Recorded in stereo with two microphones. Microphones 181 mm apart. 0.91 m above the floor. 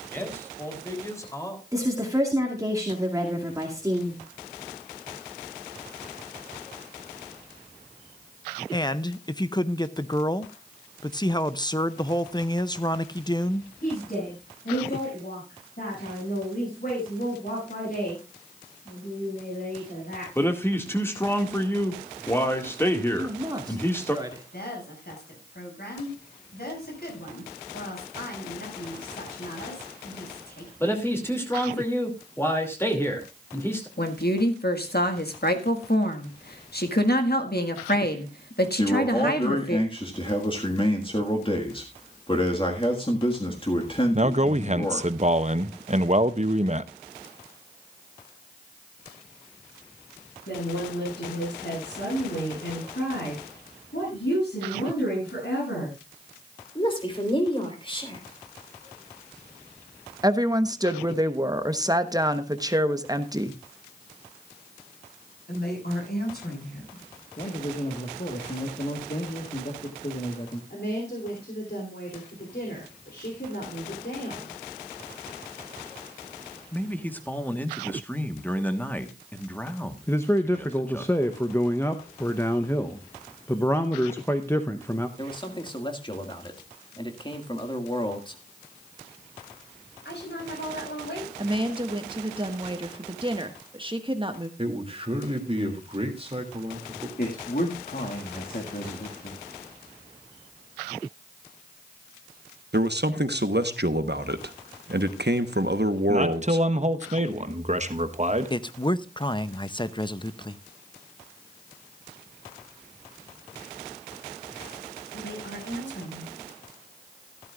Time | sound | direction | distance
0.1 | a man speaking | 10° left (ahead or behind) | 4 m
1.7 | a woman speaking | 15° right (ahead or behind) | 2 m
8.7 | a man speaking | 25° left (ahead or behind) | 0.5 m
13.8 | a woman speaking | 55° left (ahead or behind) | 8 m
20.4 | a man speaking | 15° left (ahead or behind) | 2 m
23.1 | a man speaking | 20° right (ahead or behind) | 2 m
24.5 | a woman speaking | 60° left (ahead or behind) | 6.5 m
30.8 | a man speaking | 15° left (ahead or behind) | 2.5 m
34.0 | a woman speaking | 65° left (ahead or behind) | 1.6 m
38.8 | a man speaking | 30° left (ahead or behind) | 1.7 m
44.1 | a man speaking | 40° right (ahead or behind) | 0.6 m
50.5 | a woman speaking | 80° left | 9 m
56.8 | a woman speaking | 30° left (ahead or behind) | 3.5 m
60.2 | a woman speaking | 20° right (ahead or behind) | 0.9 m
65.5 | a woman speaking | 60° left (ahead or behind) | 8 m
67.4 | a man speaking | 40° left (ahead or behind) | 1.5 m
70.7 | a woman speaking | 70° left (ahead or behind) | 3 m
76.7 | a man speaking | 10° left (ahead or behind) | 1.3 m
80.1 | a man speaking | 15° left (ahead or behind) | 0.8 m
85.2 | a man speaking | 25° left (ahead or behind) | 1.9 m
90.0 | a woman speaking | 80° left | 6.5 m
91.4 | a woman speaking | 30° right (ahead or behind) | 1.4 m
94.6 | a man speaking | 30° right (ahead or behind) | 2.5 m
97.2 | a man speaking | 55° left (ahead or behind) | 1.9 m
102.7 | a man speaking | 70° right (ahead or behind) | 1.0 m
106.1 | a man speaking | 40° right (ahead or behind) | 1.0 m
108.5 | a man speaking | 25° left (ahead or behind) | 0.6 m
115.1 | a woman speaking | 85° left | 4.5 m